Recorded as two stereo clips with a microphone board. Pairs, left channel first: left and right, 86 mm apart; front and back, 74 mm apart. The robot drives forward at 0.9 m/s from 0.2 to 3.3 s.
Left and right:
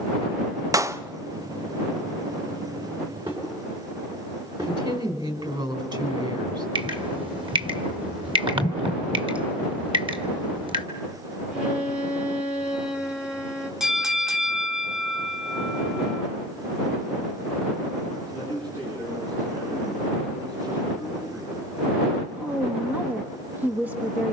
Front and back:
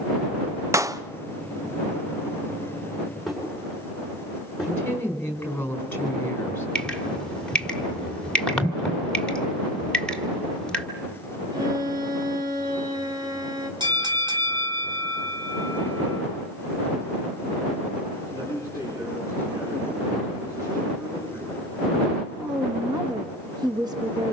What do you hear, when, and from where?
0.7 s a clap: 135° right, 0.8 m; by 1.0 s 145° right, 1.0 m
3.3 s dishes clattering: 90° right, 9.5 m
4.6 s a woman speaking: 70° right, 5.5 m
6.8 s dripping: 75° right, 2.0 m
11.5 s a violin: 170° right, 3.5 m
13.8 s a bell: 175° right, 3 m
18.3 s a man speaking: 130° right, 9 m
22.3 s a woman speaking: 160° right, 1.5 m